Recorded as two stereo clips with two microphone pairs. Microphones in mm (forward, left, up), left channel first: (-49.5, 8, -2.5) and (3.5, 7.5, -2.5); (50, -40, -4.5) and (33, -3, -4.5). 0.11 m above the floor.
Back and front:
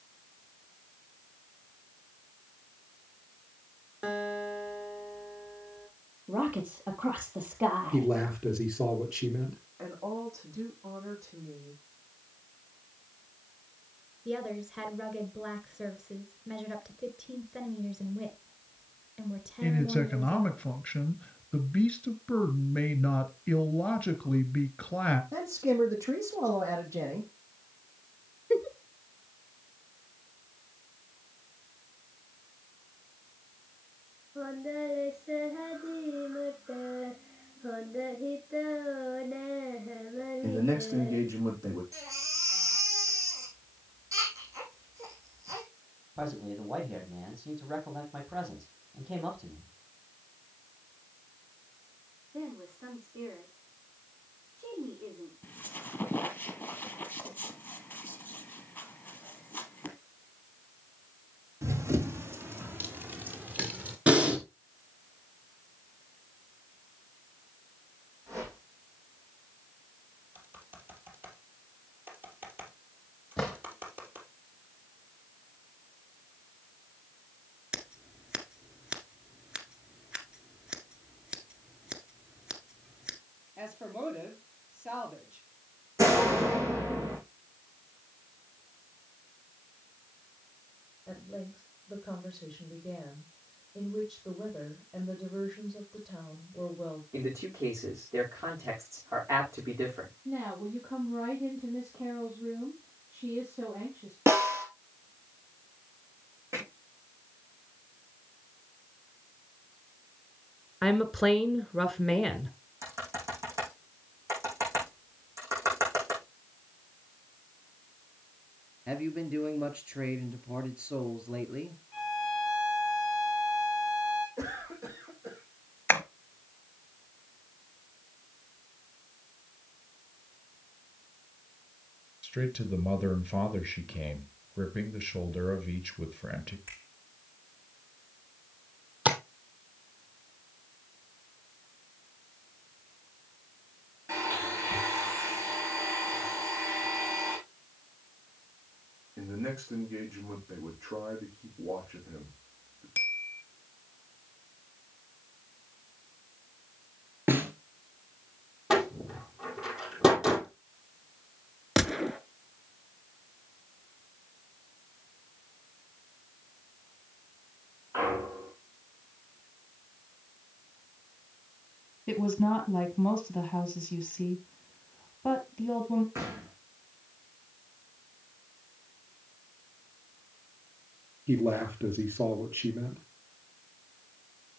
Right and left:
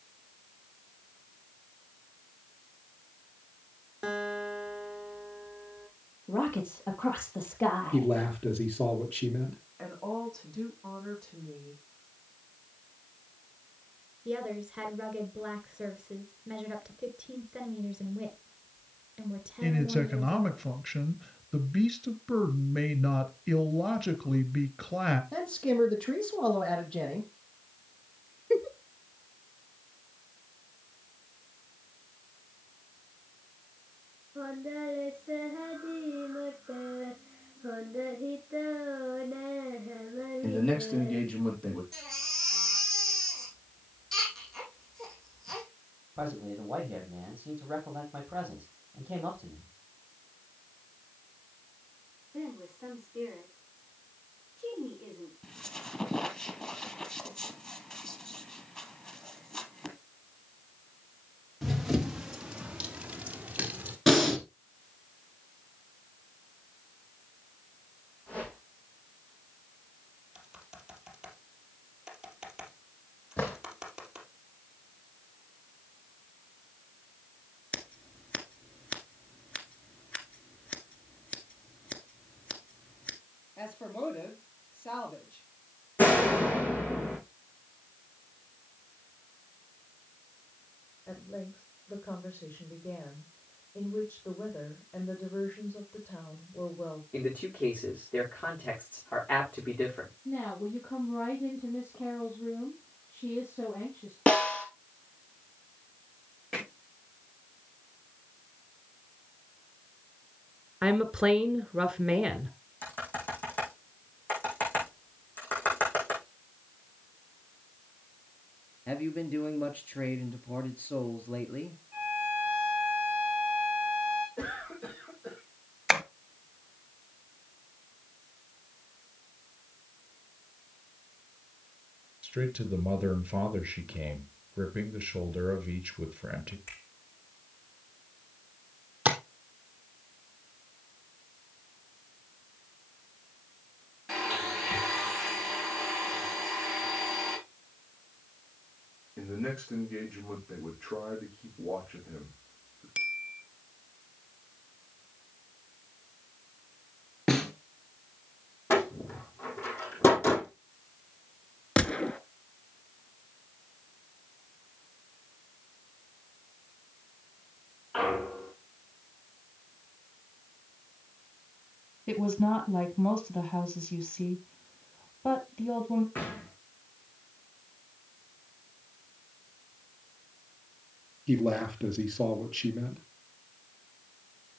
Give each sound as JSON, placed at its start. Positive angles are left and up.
{"t": 4.0, "sound": "a guitar", "azimuth_deg": 45, "distance_m": 1.7}
{"t": 6.3, "sound": "a woman speaking", "azimuth_deg": -55, "distance_m": 3.0}
{"t": 7.9, "sound": "a man speaking", "azimuth_deg": -75, "distance_m": 2.5}
{"t": 9.8, "sound": "a woman speaking", "azimuth_deg": 10, "distance_m": 5.0}
{"t": 14.2, "sound": "a woman speaking", "azimuth_deg": 70, "distance_m": 1.7}
{"t": 19.6, "sound": "a man speaking", "azimuth_deg": -135, "distance_m": 1.2}
{"t": 25.3, "sound": "a man speaking", "azimuth_deg": 0, "distance_m": 3.0}
{"t": 28.5, "sound": "a giggle", "azimuth_deg": -130, "distance_m": 0.9}
{"t": 34.4, "sound": "singing", "azimuth_deg": 70, "distance_m": 5.0}
{"t": 40.4, "sound": "a man speaking", "azimuth_deg": 5, "distance_m": 4.0}
{"t": 41.9, "sound": "a baby crying", "azimuth_deg": 15, "distance_m": 4.0}
{"t": 46.2, "sound": "a man speaking", "azimuth_deg": 60, "distance_m": 5.0}
{"t": 52.3, "sound": "a woman speaking", "azimuth_deg": 25, "distance_m": 7.5}
{"t": 55.4, "sound": "a squeak", "azimuth_deg": -130, "distance_m": 1.3}
{"t": 61.6, "sound": "running footsteps", "azimuth_deg": 25, "distance_m": 1.4}
{"t": 64.1, "sound": "breathing", "azimuth_deg": 10, "distance_m": 1.5}
{"t": 68.3, "sound": "a whoosh", "azimuth_deg": -15, "distance_m": 4.0}
{"t": 70.3, "sound": "typing on a keyboard", "azimuth_deg": 40, "distance_m": 3.0}
{"t": 73.4, "sound": "a drawer", "azimuth_deg": -100, "distance_m": 3.0}
{"t": 77.7, "sound": "scissors", "azimuth_deg": -60, "distance_m": 1.5}
{"t": 83.6, "sound": "a woman speaking", "azimuth_deg": -70, "distance_m": 3.0}
{"t": 86.0, "sound": "a door slam", "azimuth_deg": -25, "distance_m": 5.0}
{"t": 91.1, "sound": "a woman speaking", "azimuth_deg": -95, "distance_m": 4.0}
{"t": 97.1, "sound": "a man speaking", "azimuth_deg": -20, "distance_m": 6.5}
{"t": 100.2, "sound": "a woman speaking", "azimuth_deg": -50, "distance_m": 3.0}
{"t": 104.3, "sound": "a snare drum", "azimuth_deg": -10, "distance_m": 3.0}
{"t": 106.5, "sound": "hammering", "azimuth_deg": 10, "distance_m": 7.5}
{"t": 110.8, "sound": "a woman speaking", "azimuth_deg": 95, "distance_m": 1.1}
{"t": 112.8, "sound": "typing on a keyboard", "azimuth_deg": -20, "distance_m": 6.0}
{"t": 118.9, "sound": "a man speaking", "azimuth_deg": -65, "distance_m": 1.6}
{"t": 121.9, "sound": "a violin", "azimuth_deg": 70, "distance_m": 4.0}
{"t": 124.4, "sound": "a cough", "azimuth_deg": -5, "distance_m": 5.5}
{"t": 125.9, "sound": "tapping", "azimuth_deg": -160, "distance_m": 0.9}
{"t": 132.2, "sound": "a man speaking", "azimuth_deg": 65, "distance_m": 1.8}
{"t": 136.7, "sound": "a finger snap", "azimuth_deg": -45, "distance_m": 7.5}
{"t": 139.1, "sound": "tapping", "azimuth_deg": 60, "distance_m": 1.6}
{"t": 144.1, "sound": "a blender", "azimuth_deg": 25, "distance_m": 8.0}
{"t": 149.2, "sound": "a man speaking", "azimuth_deg": 5, "distance_m": 6.5}
{"t": 153.0, "sound": "a bell", "azimuth_deg": 165, "distance_m": 0.8}
{"t": 157.3, "sound": "a snare drum", "azimuth_deg": 5, "distance_m": 1.3}
{"t": 158.7, "sound": "a door slam", "azimuth_deg": -80, "distance_m": 3.0}
{"t": 161.8, "sound": "a gunshot", "azimuth_deg": -90, "distance_m": 0.5}
{"t": 167.9, "sound": "a clunk", "azimuth_deg": 10, "distance_m": 2.0}
{"t": 172.1, "sound": "a woman speaking", "azimuth_deg": -110, "distance_m": 2.5}
{"t": 176.2, "sound": "a gunshot", "azimuth_deg": -35, "distance_m": 2.0}
{"t": 181.3, "sound": "a man speaking", "azimuth_deg": 20, "distance_m": 2.5}